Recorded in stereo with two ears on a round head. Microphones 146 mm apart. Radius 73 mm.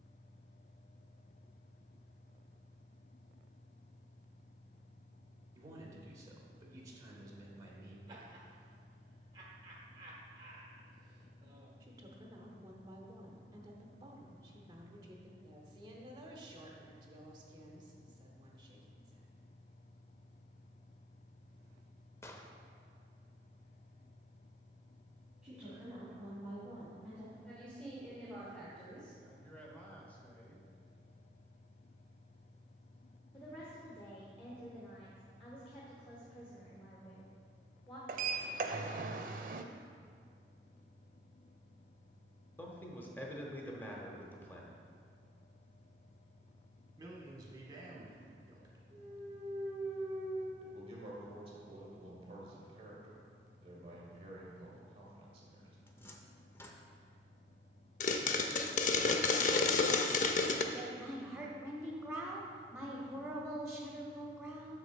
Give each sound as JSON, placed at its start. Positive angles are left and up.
{"t": 5.5, "sound": "a man speaking", "side_deg": -25, "distance_m": 1.5}
{"t": 8.1, "sound": "laughter", "side_deg": -30, "distance_m": 1.3}
{"t": 11.8, "sound": "a woman speaking", "side_deg": -25, "distance_m": 1.0}
{"t": 15.4, "sound": "a woman speaking", "side_deg": -30, "distance_m": 1.1}
{"t": 22.2, "sound": "an explosion", "side_deg": 20, "distance_m": 0.6}
{"t": 25.4, "sound": "a woman speaking", "side_deg": -5, "distance_m": 2.5}
{"t": 27.4, "sound": "a woman speaking", "side_deg": 5, "distance_m": 1.3}
{"t": 29.2, "sound": "a man speaking", "side_deg": 10, "distance_m": 1.3}
{"t": 33.3, "sound": "a woman speaking", "side_deg": 35, "distance_m": 1.4}
{"t": 38.1, "sound": "a sliding door", "side_deg": -55, "distance_m": 0.5}
{"t": 42.6, "sound": "a man speaking", "side_deg": 15, "distance_m": 0.9}
{"t": 47.0, "sound": "a man speaking", "side_deg": -25, "distance_m": 1.2}
{"t": 48.9, "sound": "a clunk", "side_deg": -45, "distance_m": 2.0}
{"t": 50.6, "sound": "a man speaking", "side_deg": -40, "distance_m": 1.7}
{"t": 55.9, "sound": "a cupboard door", "side_deg": 15, "distance_m": 0.6}
{"t": 58.0, "sound": "a pop", "side_deg": 55, "distance_m": 0.5}
{"t": 60.7, "sound": "a woman speaking", "side_deg": 0, "distance_m": 0.9}